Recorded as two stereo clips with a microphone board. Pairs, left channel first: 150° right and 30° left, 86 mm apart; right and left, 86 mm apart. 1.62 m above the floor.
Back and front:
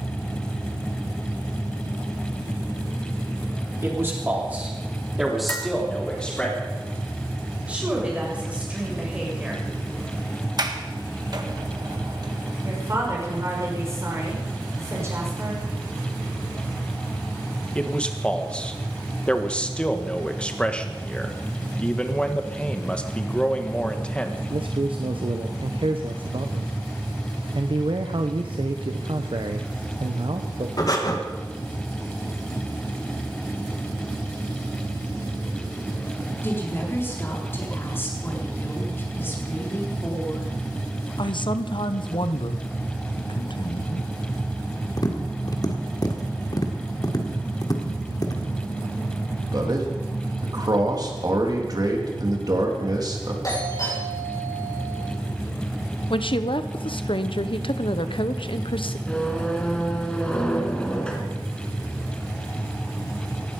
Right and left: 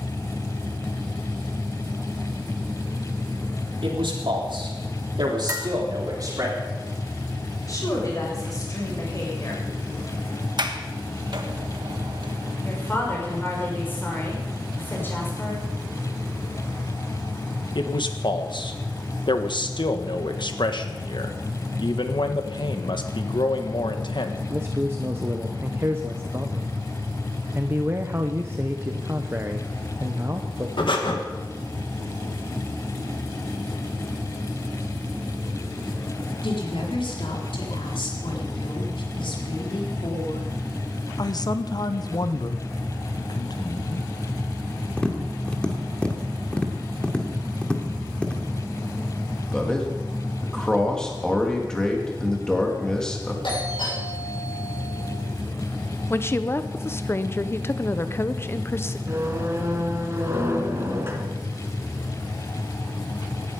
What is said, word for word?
It was false. There was still no restraint. Surely that is extreme behavior. Your father can hardly be sorry, said Jasper. It was false. There was still no expression here, even when the pain must be growing more intense. Lestrus knows little and cares less about them. And beware how you say to the contrary, in mouth but Did you ever stop to ask what guilt is really for? I sometimes wonder. Above it, a cross already draped in the dark mist of... When she left with the stranger, he took another coach in pursuit.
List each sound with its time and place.
3.8 s a man speaking: 90° left, 3.5 m; by 6.5 s 135° left, 3.5 m
5.5 s dishes clattering: 145° left, 3 m
7.7 s a woman speaking: 45° right, 6.5 m
10.6 s a sliding door: 65° left, 1.5 m
12.6 s a woman speaking: 25° right, 6 m
17.8 s a man speaking: 75° right, 1.4 m
24.5 s a man speaking: 30° left, 0.9 m
30.8 s breathing: 105° right, 2 m
36.4 s a woman speaking: 85° right, 4 m
41.2 s a man speaking: 130° right, 0.9 m
45.0 s tapping: 165° right, 1.7 m
49.5 s a man speaking: 10° right, 3 m
53.4 s a doorbell: 105° right, 7.5 m
56.1 s a woman speaking: 150° right, 0.9 m
59.1 s a squeak: 135° left, 2 m